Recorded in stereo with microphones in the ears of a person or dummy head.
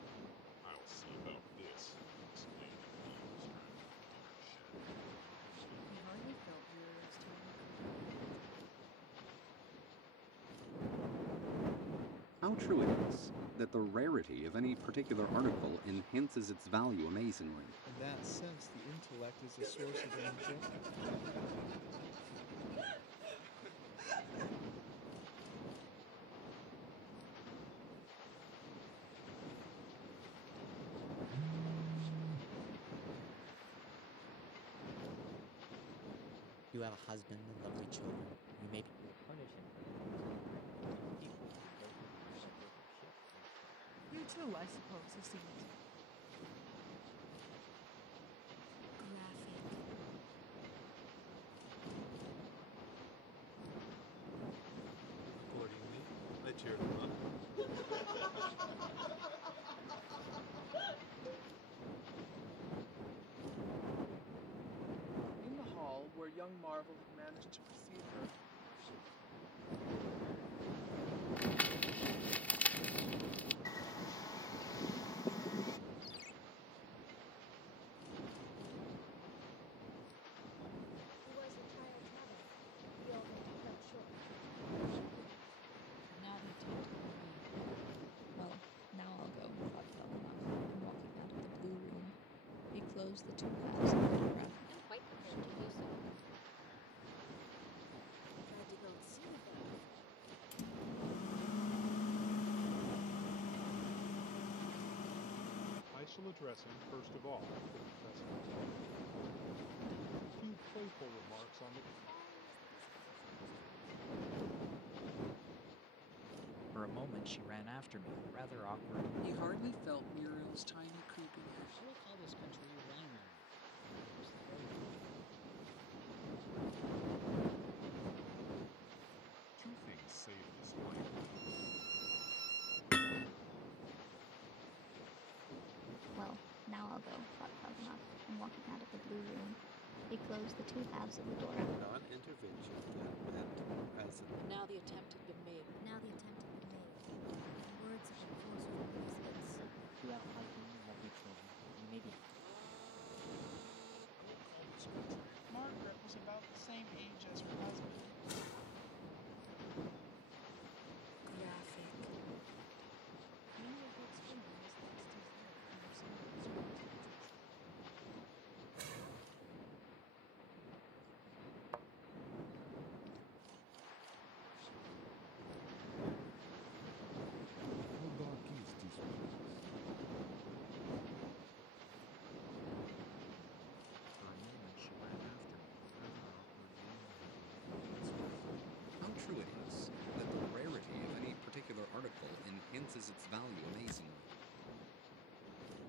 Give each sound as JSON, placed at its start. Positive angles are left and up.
{"t": 0.6, "sound": "a man speaking", "side_deg": 25}
{"t": 5.9, "sound": "a woman speaking", "side_deg": 65}
{"t": 12.4, "sound": "a man speaking", "side_deg": -65}
{"t": 17.9, "sound": "a man speaking", "side_deg": 30}
{"t": 19.6, "sound": "laughter", "side_deg": -40}
{"t": 31.3, "sound": "a phone buzzing", "side_deg": -70}
{"t": 36.7, "sound": "a man speaking", "side_deg": -25}
{"t": 39.0, "sound": "a man speaking", "side_deg": 40}
{"t": 44.1, "sound": "a woman speaking", "side_deg": -15}
{"t": 49.0, "sound": "a woman speaking", "side_deg": -80}
{"t": 55.4, "sound": "a man speaking", "side_deg": 80}
{"t": 57.6, "sound": "laughter", "side_deg": 20}
{"t": 61.2, "sound": "a cowbell", "side_deg": 0}
{"t": 65.4, "sound": "a woman speaking", "side_deg": -5}
{"t": 71.4, "sound": "crumpling", "side_deg": 10}
{"t": 73.7, "sound": "a bird", "side_deg": 20}
{"t": 76.0, "sound": "a ringtone", "side_deg": 75}
{"t": 81.3, "sound": "a woman speaking", "side_deg": 55}
{"t": 86.1, "sound": "a woman speaking", "side_deg": 30}
{"t": 88.4, "sound": "a woman speaking", "side_deg": 30}
{"t": 94.7, "sound": "a woman speaking", "side_deg": 25}
{"t": 98.5, "sound": "a woman speaking", "side_deg": 55}
{"t": 100.5, "sound": "a microwave", "side_deg": 45}
{"t": 105.9, "sound": "a man speaking", "side_deg": 20}
{"t": 111.9, "sound": "a woman speaking", "side_deg": 60}
{"t": 116.7, "sound": "a man speaking", "side_deg": 0}
{"t": 119.2, "sound": "a woman speaking", "side_deg": 85}
{"t": 121.8, "sound": "a man speaking", "side_deg": 35}
{"t": 129.6, "sound": "a man speaking", "side_deg": 15}
{"t": 131.3, "sound": "a violin", "side_deg": -20}
{"t": 132.9, "sound": "hammering", "side_deg": 5}
{"t": 136.2, "sound": "a woman speaking", "side_deg": -5}
{"t": 141.8, "sound": "a man speaking", "side_deg": -50}
{"t": 144.4, "sound": "a woman speaking", "side_deg": -35}
{"t": 145.7, "sound": "a woman speaking", "side_deg": 60}
{"t": 150.0, "sound": "a man speaking", "side_deg": -35}
{"t": 152.3, "sound": "a blender", "side_deg": -65}
{"t": 154.2, "sound": "a man speaking", "side_deg": 85}
{"t": 155.5, "sound": "a woman speaking", "side_deg": 35}
{"t": 158.2, "sound": "a whoosh", "side_deg": 90}
{"t": 161.3, "sound": "a woman speaking", "side_deg": 65}
{"t": 163.6, "sound": "a woman speaking", "side_deg": -50}
{"t": 168.7, "sound": "a whoosh", "side_deg": -65}
{"t": 171.7, "sound": "a thud", "side_deg": -20}
{"t": 178.0, "sound": "a man speaking", "side_deg": -35}
{"t": 184.2, "sound": "a man speaking", "side_deg": 50}
{"t": 189.0, "sound": "a man speaking", "side_deg": -50}
{"t": 193.9, "sound": "a camera shutter", "side_deg": 80}